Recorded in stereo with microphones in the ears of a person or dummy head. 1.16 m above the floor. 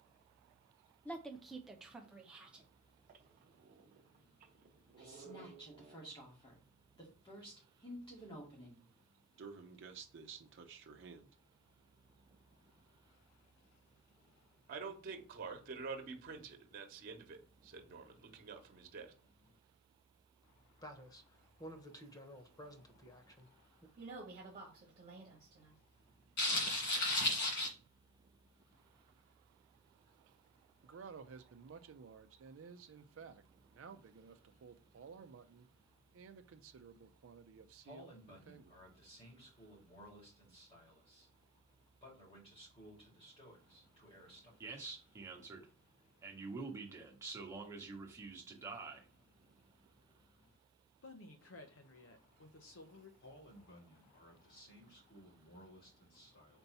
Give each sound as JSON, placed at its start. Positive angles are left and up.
{"t": 1.1, "sound": "a woman speaking", "side_deg": 5, "distance_m": 0.6}
{"t": 3.1, "sound": "a squeak", "side_deg": -35, "distance_m": 0.8}
{"t": 5.0, "sound": "a woman speaking", "side_deg": 30, "distance_m": 2.5}
{"t": 9.4, "sound": "a man speaking", "side_deg": -55, "distance_m": 0.8}
{"t": 14.7, "sound": "a man speaking", "side_deg": -55, "distance_m": 1.1}
{"t": 20.8, "sound": "a man speaking", "side_deg": 15, "distance_m": 1.2}
{"t": 24.0, "sound": "a woman speaking", "side_deg": -30, "distance_m": 1.5}
{"t": 26.4, "sound": "crumpling", "side_deg": 55, "distance_m": 1.7}
{"t": 30.8, "sound": "a man speaking", "side_deg": -65, "distance_m": 0.6}
{"t": 37.8, "sound": "a man speaking", "side_deg": 35, "distance_m": 3.0}
{"t": 44.6, "sound": "a man speaking", "side_deg": -15, "distance_m": 1.4}
{"t": 51.0, "sound": "a woman speaking", "side_deg": 65, "distance_m": 1.1}
{"t": 53.2, "sound": "a man speaking", "side_deg": 60, "distance_m": 2.5}